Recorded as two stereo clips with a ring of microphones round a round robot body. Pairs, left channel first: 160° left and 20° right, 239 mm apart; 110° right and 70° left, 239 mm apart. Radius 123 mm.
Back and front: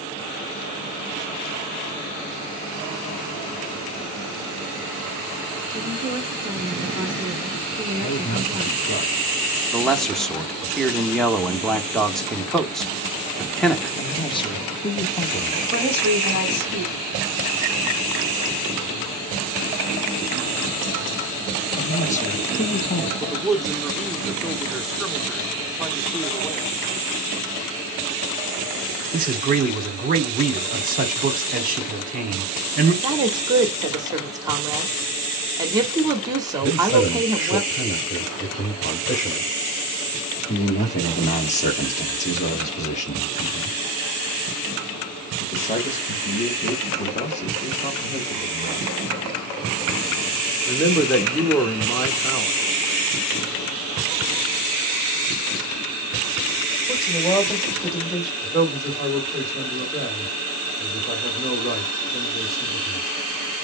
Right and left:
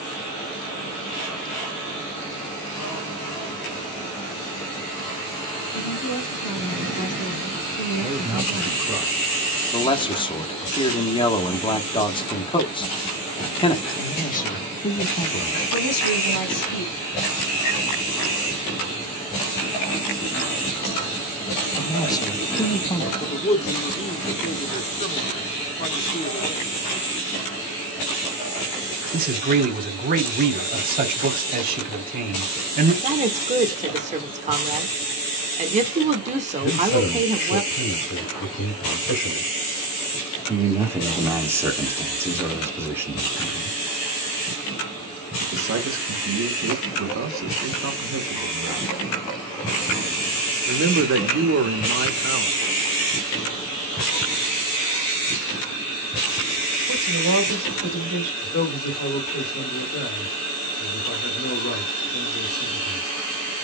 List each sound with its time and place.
5.7 s a woman speaking: 90° right, 1.3 m
8.0 s a man speaking: 125° left, 1.3 m
9.7 s a man speaking: 115° right, 0.7 m
14.0 s a man speaking: 145° right, 0.8 m
15.7 s a woman speaking: 120° right, 3 m
21.8 s a man speaking: 175° right, 0.7 m
23.2 s a man speaking: 110° right, 0.7 m
29.1 s a man speaking: 25° left, 1.2 m
33.0 s a woman speaking: 40° left, 0.9 m
36.6 s a man speaking: 140° right, 2 m
40.5 s a man speaking: 140° left, 1.3 m
45.4 s a man speaking: 100° left, 1.7 m
50.7 s a man speaking: 75° left, 0.9 m
56.9 s a woman speaking: 70° left, 1.9 m
58.4 s a man speaking: 130° right, 1.7 m